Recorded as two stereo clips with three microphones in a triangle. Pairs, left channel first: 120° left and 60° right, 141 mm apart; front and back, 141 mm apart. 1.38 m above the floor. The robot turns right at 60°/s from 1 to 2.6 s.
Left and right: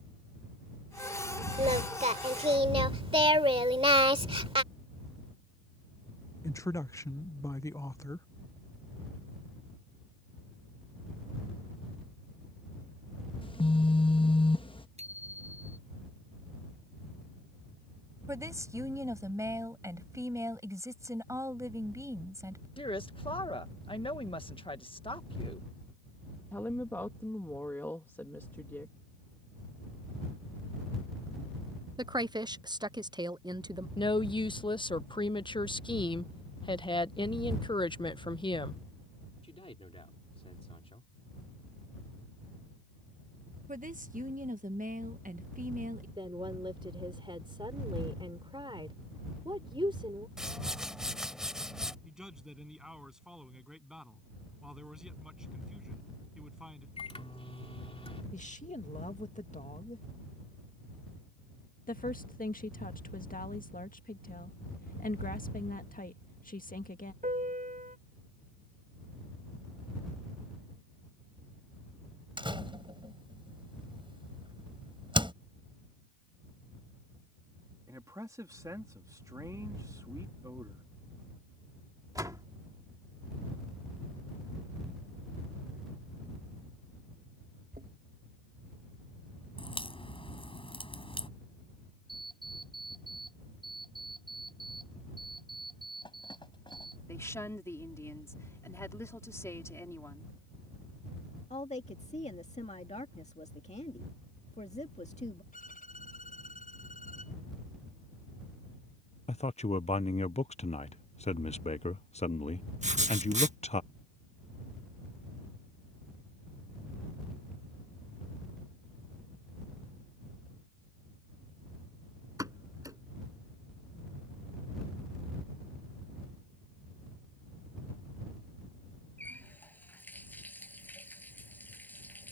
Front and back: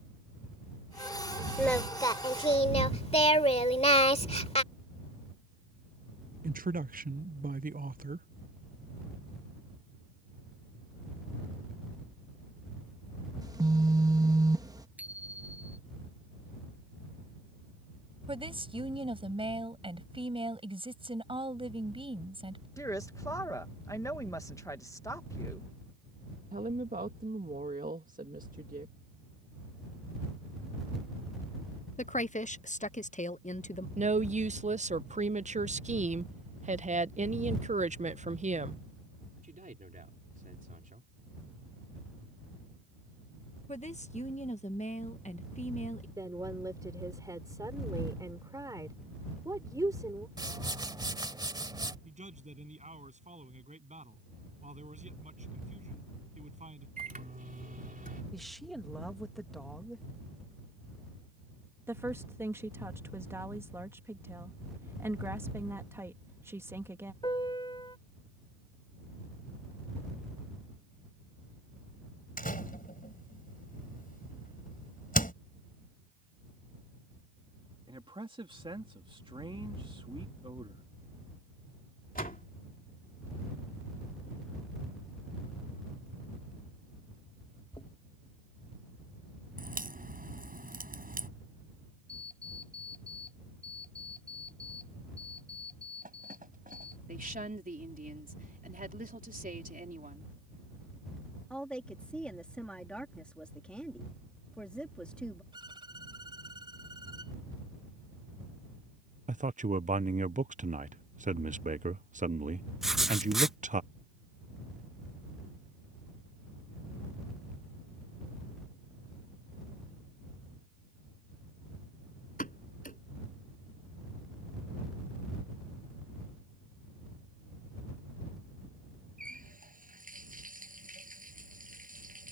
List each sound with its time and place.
1.6 s singing: 85° right; by 4.6 s 25° right
6.4 s a man speaking: 175° right
13.4 s a phone buzzing: 135° left
15.0 s a bicycle bell: 100° right
18.3 s a woman speaking: 130° right
22.8 s a woman speaking: 65° left
26.5 s a woman speaking: 165° right
32.0 s a woman speaking: 5° right
34.0 s a woman speaking: 165° left
39.4 s a man speaking: 165° left
43.7 s a woman speaking: 35° right
46.2 s a woman speaking: 115° right
50.4 s a whoosh: 145° right
52.0 s a man speaking: 145° right
57.0 s a microwave: 165° left
58.3 s a woman speaking: 90° left
61.9 s a woman speaking: 110° left
67.2 s a piano: 55° right
72.4 s a door slam: 5° right
77.9 s a man speaking: 125° right
82.2 s a door slam: 5° left
87.7 s knocking: 50° right
89.6 s a crack: 170° left
92.1 s an alarm clock: 175° left
97.1 s a woman speaking: 170° right
101.5 s a woman speaking: 80° left
105.5 s a violin: 125° left
109.3 s a man speaking: 155° left
112.8 s writing: 90° right
122.4 s a pop: 5° left
129.2 s a running tap: 165° right